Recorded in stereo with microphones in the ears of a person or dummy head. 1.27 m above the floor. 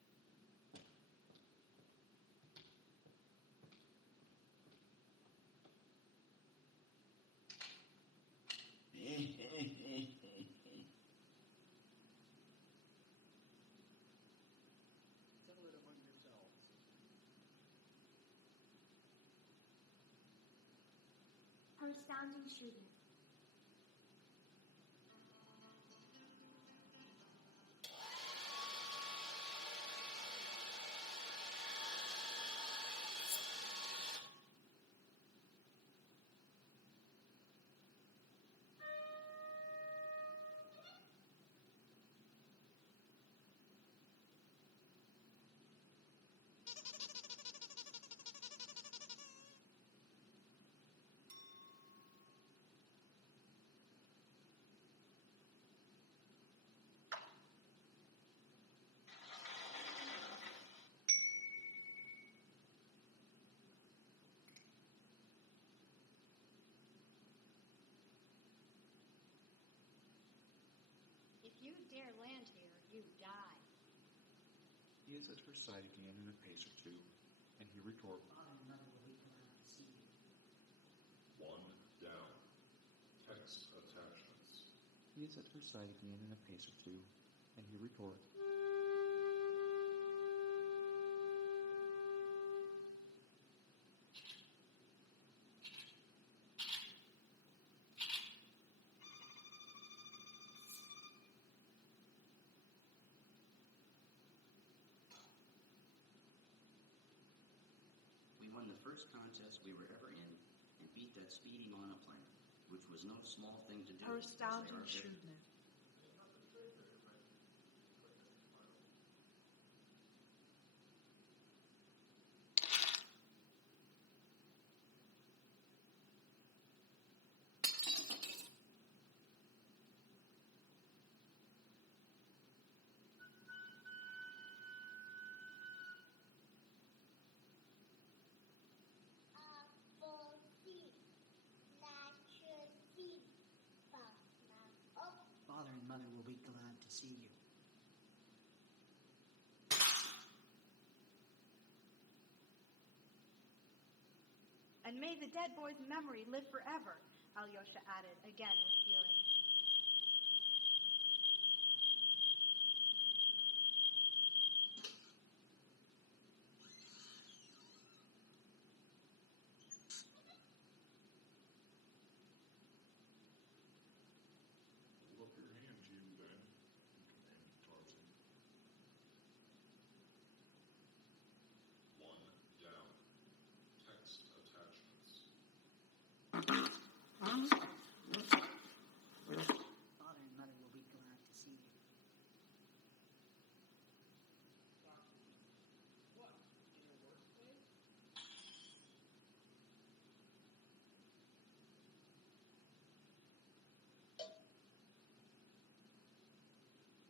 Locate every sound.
0.7 s footsteps: 50° right (ahead or behind), 2 m; by 5.8 s 25° right (ahead or behind), 4.5 m
7.5 s a camera shutter: 5° left (ahead or behind), 3.5 m
8.9 s laughter: 30° left (ahead or behind), 0.8 m
15.4 s a man speaking: 20° right (ahead or behind), 2.5 m
21.8 s a woman speaking: 50° left (ahead or behind), 1.3 m
25.1 s a guitar: 40° right (ahead or behind), 5.5 m
27.8 s a hair dryer: 25° left (ahead or behind), 2.5 m
33.2 s cutlery clinking: 50° left (ahead or behind), 0.6 m
38.8 s a trumpet: 30° left (ahead or behind), 7 m
40.7 s a giggle: 30° left (ahead or behind), 7 m
46.7 s a squeak: 45° left (ahead or behind), 0.6 m
51.3 s a clink: 60° right (ahead or behind), 2.5 m
57.1 s a clap: 80° right, 1.6 m
59.1 s a sliding door: 35° left (ahead or behind), 1.5 m
61.1 s a chime: 55° right (ahead or behind), 1.6 m
64.5 s a finger snap: 5° left (ahead or behind), 1.8 m
71.4 s a woman speaking: 10° right (ahead or behind), 1.3 m
75.1 s a man speaking: 15° right (ahead or behind), 1.3 m
78.3 s a man speaking: 50° right (ahead or behind), 4.5 m
81.2 s a man speaking: 35° right (ahead or behind), 3.5 m
85.2 s a man speaking: 25° right (ahead or behind), 0.6 m
88.3 s a flute: 40° left (ahead or behind), 2 m
94.1 s a camera shutter: 25° right (ahead or behind), 2.0 m
96.6 s a camera shutter: 20° left (ahead or behind), 3 m
99.0 s a violin: 65° left (ahead or behind), 1.1 m
100.5 s cutlery clinking: 20° right (ahead or behind), 7.5 m
105.1 s dishes clattering: 35° left (ahead or behind), 6.5 m
108.4 s a man speaking: 65° right (ahead or behind), 2.5 m
114.0 s a woman speaking: 85° left, 1.2 m
116.0 s a man speaking: 30° right (ahead or behind), 7.5 m
122.6 s crumpling: 45° left (ahead or behind), 0.5 m
127.6 s breaking glass: 25° right (ahead or behind), 0.8 m
133.2 s a flute: 75° right (ahead or behind), 2 m
139.3 s singing: 15° left (ahead or behind), 2 m
145.5 s a man speaking: 50° right (ahead or behind), 0.9 m
149.7 s breaking glass: 30° right (ahead or behind), 3.5 m
154.8 s a woman speaking: 15° right (ahead or behind), 0.8 m
158.4 s an alarm: 20° left (ahead or behind), 0.9 m
164.8 s a microwave: 65° left (ahead or behind), 0.6 m
170.1 s a giggle: 20° left (ahead or behind), 4 m
175.0 s a man speaking: 65° right (ahead or behind), 2.5 m
181.8 s a man speaking: 5° left (ahead or behind), 8 m
186.3 s chopping: 45° left (ahead or behind), 0.8 m
190.0 s a man speaking: 55° right (ahead or behind), 0.7 m
194.8 s a man speaking: 35° left (ahead or behind), 5.5 m
198.2 s cutlery clinking: 20° left (ahead or behind), 4.5 m
204.2 s a cowbell: 35° left (ahead or behind), 0.6 m